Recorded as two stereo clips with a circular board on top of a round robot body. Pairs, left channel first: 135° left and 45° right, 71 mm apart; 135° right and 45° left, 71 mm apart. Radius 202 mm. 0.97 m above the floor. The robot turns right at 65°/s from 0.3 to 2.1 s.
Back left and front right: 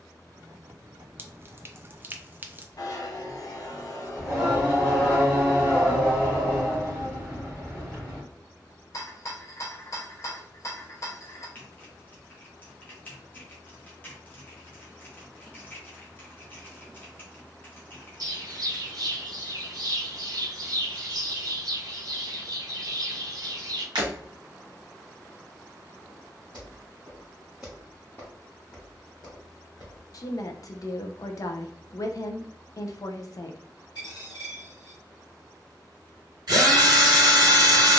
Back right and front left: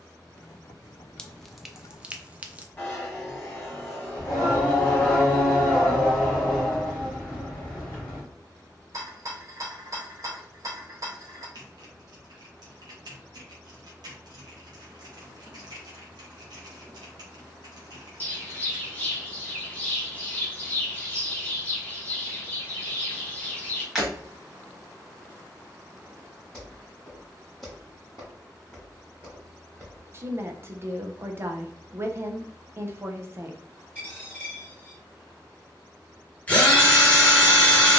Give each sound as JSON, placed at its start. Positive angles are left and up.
{"t": 1.2, "sound": "dripping", "azimuth_deg": -70, "distance_m": 0.7}
{"t": 2.8, "sound": "a zipper", "azimuth_deg": 160, "distance_m": 1.3}
{"t": 4.2, "sound": "singing", "azimuth_deg": -155, "distance_m": 1.0}
{"t": 8.9, "sound": "a rattle", "azimuth_deg": 90, "distance_m": 0.7}
{"t": 11.6, "sound": "typing on a keyboard", "azimuth_deg": 70, "distance_m": 0.6}
{"t": 18.2, "sound": "a bird", "azimuth_deg": -65, "distance_m": 1.2}
{"t": 23.9, "sound": "breaking glass", "azimuth_deg": -40, "distance_m": 1.5}
{"t": 26.5, "sound": "footsteps", "azimuth_deg": -45, "distance_m": 1.1}
{"t": 30.1, "sound": "a woman speaking", "azimuth_deg": 100, "distance_m": 0.7}
{"t": 34.0, "sound": "a dropped coin", "azimuth_deg": 120, "distance_m": 1.8}
{"t": 36.5, "sound": "a drill", "azimuth_deg": -65, "distance_m": 1.1}